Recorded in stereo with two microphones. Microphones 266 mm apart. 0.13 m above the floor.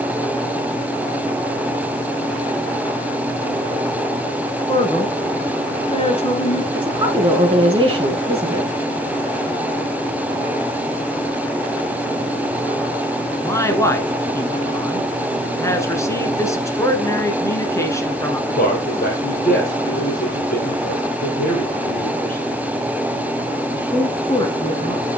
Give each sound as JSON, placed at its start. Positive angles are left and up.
{"t": 4.7, "sound": "a man speaking", "side_deg": 20, "distance_m": 1.4}
{"t": 6.7, "sound": "a woman speaking", "side_deg": -20, "distance_m": 1.3}
{"t": 13.4, "sound": "a man speaking", "side_deg": 10, "distance_m": 1.4}
{"t": 18.5, "sound": "a man speaking", "side_deg": 35, "distance_m": 3.5}
{"t": 23.7, "sound": "a woman speaking", "side_deg": 20, "distance_m": 1.1}